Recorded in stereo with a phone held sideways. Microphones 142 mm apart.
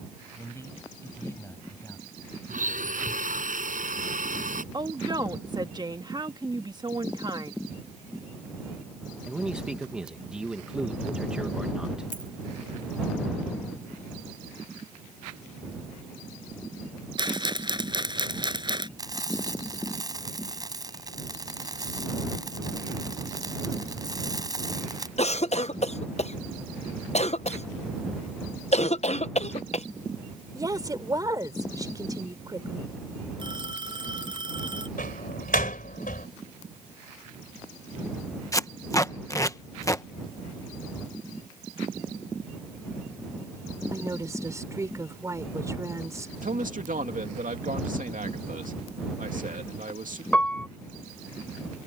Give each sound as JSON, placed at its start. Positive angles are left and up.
{"t": 0.4, "sound": "a man speaking", "side_deg": 20}
{"t": 2.5, "sound": "a blender", "side_deg": -70}
{"t": 4.7, "sound": "a woman speaking", "side_deg": -30}
{"t": 9.3, "sound": "a man speaking", "side_deg": -5}
{"t": 12.1, "sound": "a dropped coin", "side_deg": -80}
{"t": 17.2, "sound": "a rattle", "side_deg": -35}
{"t": 19.0, "sound": "frying", "side_deg": -30}
{"t": 25.2, "sound": "a cough", "side_deg": 50}
{"t": 30.6, "sound": "a woman speaking", "side_deg": -25}
{"t": 33.4, "sound": "a phone ringing", "side_deg": -35}
{"t": 35.0, "sound": "a door slam", "side_deg": 85}
{"t": 38.5, "sound": "tape being pulled", "side_deg": 25}
{"t": 43.9, "sound": "a woman speaking", "side_deg": -20}
{"t": 46.4, "sound": "a man speaking", "side_deg": -70}
{"t": 50.3, "sound": "a piano", "side_deg": 10}